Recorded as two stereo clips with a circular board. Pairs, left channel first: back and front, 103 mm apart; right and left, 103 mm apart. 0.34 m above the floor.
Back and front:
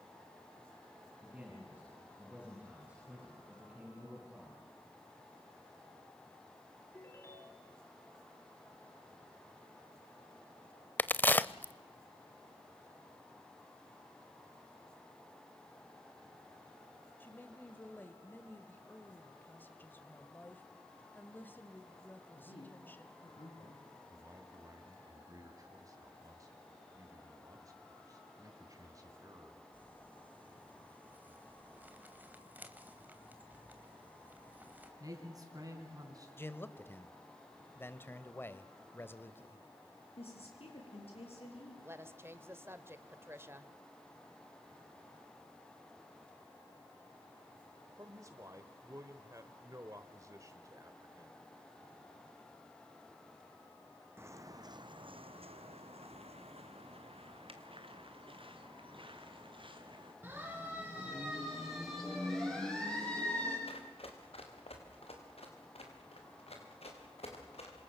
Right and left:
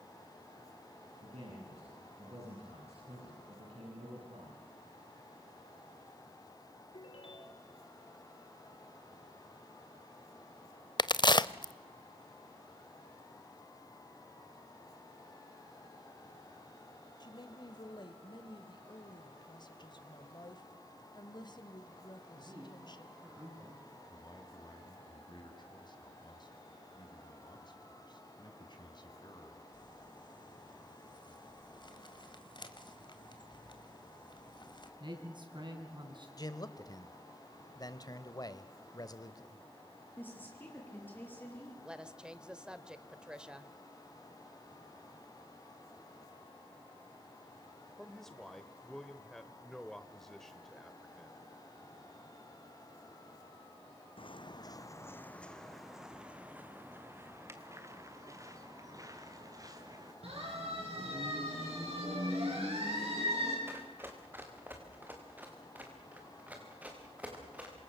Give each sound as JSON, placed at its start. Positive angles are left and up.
{"t": 1.2, "sound": "a man speaking", "azimuth_deg": 75, "distance_m": 10.0}
{"t": 6.9, "sound": "a ringtone", "azimuth_deg": -115, "distance_m": 3.0}
{"t": 11.0, "sound": "a crack", "azimuth_deg": -110, "distance_m": 0.6}
{"t": 17.2, "sound": "a woman speaking", "azimuth_deg": -115, "distance_m": 1.6}
{"t": 22.4, "sound": "a man speaking", "azimuth_deg": 150, "distance_m": 6.5}
{"t": 24.1, "sound": "a man speaking", "azimuth_deg": -50, "distance_m": 3.0}
{"t": 29.7, "sound": "crumpling", "azimuth_deg": -70, "distance_m": 2.0}
{"t": 35.0, "sound": "a man speaking", "azimuth_deg": 50, "distance_m": 4.5}
{"t": 36.4, "sound": "a man speaking", "azimuth_deg": -120, "distance_m": 1.3}
{"t": 40.2, "sound": "a woman speaking", "azimuth_deg": -160, "distance_m": 7.5}
{"t": 41.8, "sound": "a woman speaking", "azimuth_deg": 20, "distance_m": 1.3}
{"t": 48.0, "sound": "a man speaking", "azimuth_deg": -5, "distance_m": 1.0}
{"t": 54.2, "sound": "footsteps", "azimuth_deg": -65, "distance_m": 0.8}
{"t": 60.2, "sound": "a siren", "azimuth_deg": 70, "distance_m": 8.5}
{"t": 63.7, "sound": "running footsteps", "azimuth_deg": 160, "distance_m": 4.0}